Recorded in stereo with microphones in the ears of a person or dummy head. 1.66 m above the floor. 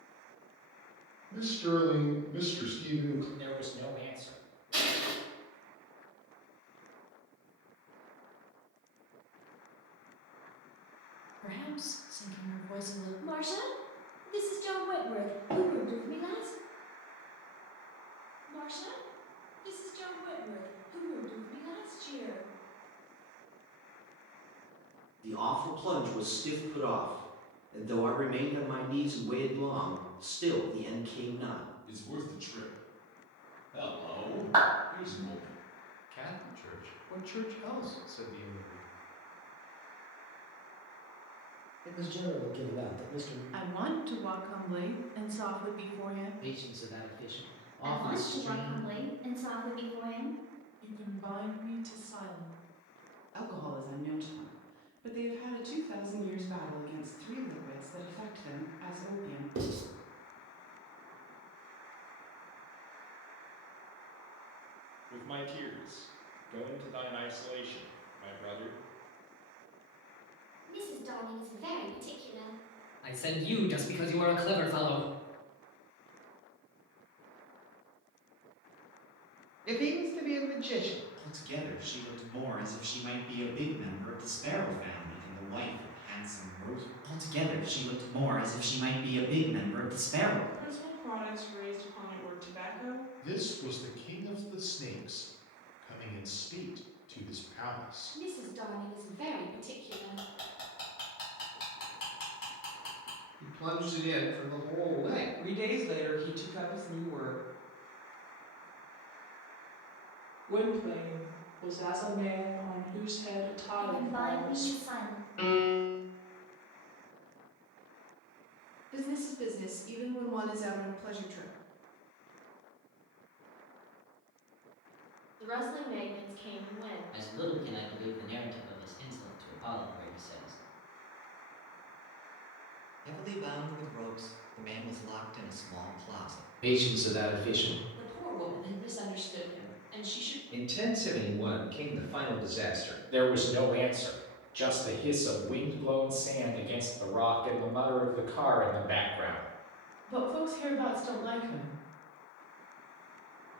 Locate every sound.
1.3 s a man speaking: 10° right (ahead or behind), 1.9 m
3.4 s a man speaking: 35° right (ahead or behind), 1.2 m
4.7 s crushing: 35° right (ahead or behind), 1.8 m
11.4 s a woman speaking: 75° left (ahead or behind), 0.7 m
13.2 s a woman speaking: 10° left (ahead or behind), 0.7 m
15.5 s tapping: 30° right (ahead or behind), 1.3 m
18.5 s a woman speaking: 30° right (ahead or behind), 1.6 m
25.2 s a man speaking: 35° right (ahead or behind), 0.8 m
31.9 s a man speaking: 20° left (ahead or behind), 1.0 m
34.5 s a clap: 20° right (ahead or behind), 1.2 m
36.1 s a man speaking: 60° left (ahead or behind), 0.5 m
41.9 s a man speaking: 40° right (ahead or behind), 0.8 m
43.5 s a woman speaking: 60° right (ahead or behind), 0.5 m
46.4 s a man speaking: 30° right (ahead or behind), 1.1 m
47.8 s a woman speaking: 50° right (ahead or behind), 0.9 m
50.8 s a woman speaking: 75° right (ahead or behind), 0.9 m
53.3 s a woman speaking: 20° right (ahead or behind), 0.5 m
59.5 s writing: 65° right (ahead or behind), 0.9 m
65.1 s a man speaking: 30° right (ahead or behind), 0.6 m
70.7 s a woman speaking: 55° right (ahead or behind), 1.1 m
73.0 s a man speaking: 50° left (ahead or behind), 0.6 m
79.7 s a woman speaking: 10° right (ahead or behind), 0.5 m
81.2 s a man speaking: 45° right (ahead or behind), 1.7 m
87.0 s a man speaking: 50° right (ahead or behind), 0.8 m
90.5 s a woman speaking: 15° right (ahead or behind), 1.5 m
93.2 s a man speaking: 55° left (ahead or behind), 0.6 m
98.1 s a woman speaking: 40° right (ahead or behind), 0.9 m
99.9 s cutlery clinking: 40° left (ahead or behind), 0.9 m
103.4 s a man speaking: 55° right (ahead or behind), 0.7 m
105.4 s a woman speaking: 15° right (ahead or behind), 0.9 m
110.5 s a woman speaking: 15° right (ahead or behind), 1.7 m
113.8 s a woman speaking: 15° right (ahead or behind), 1.9 m
115.4 s a piano: 35° left (ahead or behind), 0.9 m
118.9 s a woman speaking: 30° right (ahead or behind), 0.7 m
125.4 s a woman speaking: 30° right (ahead or behind), 1.5 m
127.1 s a man speaking: 5° right (ahead or behind), 1.8 m
133.1 s a man speaking: 40° right (ahead or behind), 0.8 m
136.6 s a man speaking: 20° right (ahead or behind), 1.7 m
138.0 s a woman speaking: 5° right (ahead or behind), 1.4 m
140.5 s a man speaking: 30° right (ahead or behind), 1.8 m
143.1 s a man speaking: 50° right (ahead or behind), 0.8 m
150.1 s a woman speaking: 10° right (ahead or behind), 1.7 m